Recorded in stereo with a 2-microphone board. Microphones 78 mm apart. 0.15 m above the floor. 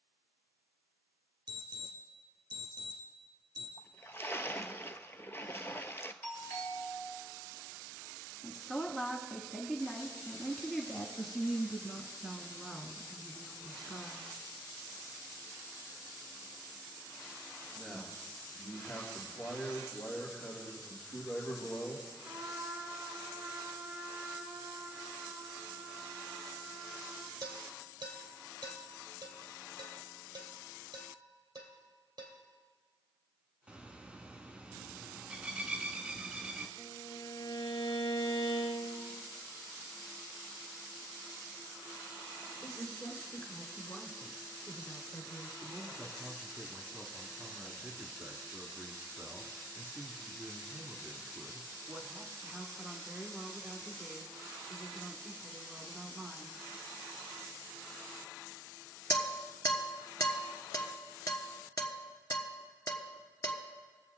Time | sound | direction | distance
1.5 | an alarm | 70° right (ahead or behind) | 2 m
3.8 | a splash | 30° left (ahead or behind) | 0.5 m
6.2 | a doorbell | 25° left (ahead or behind) | 4 m
8.4 | a woman speaking | 5° left (ahead or behind) | 1.2 m
11.2 | a woman speaking | centre (ahead or behind) | 1.2 m
17.7 | a man speaking | 20° left (ahead or behind) | 4.5 m
22.2 | a trumpet | 40° right (ahead or behind) | 1.2 m
27.4 | dishes clattering | 65° right (ahead or behind) | 2.5 m
33.7 | a bird | 15° right (ahead or behind) | 1.1 m
36.8 | a violin | 70° left (ahead or behind) | 0.8 m
42.6 | a woman speaking | 25° left (ahead or behind) | 1.4 m
45.6 | a man speaking | 20° right (ahead or behind) | 1.7 m
52.4 | a woman speaking | 20° right (ahead or behind) | 1.0 m
59.1 | dishes clattering | 50° left (ahead or behind) | 1.3 m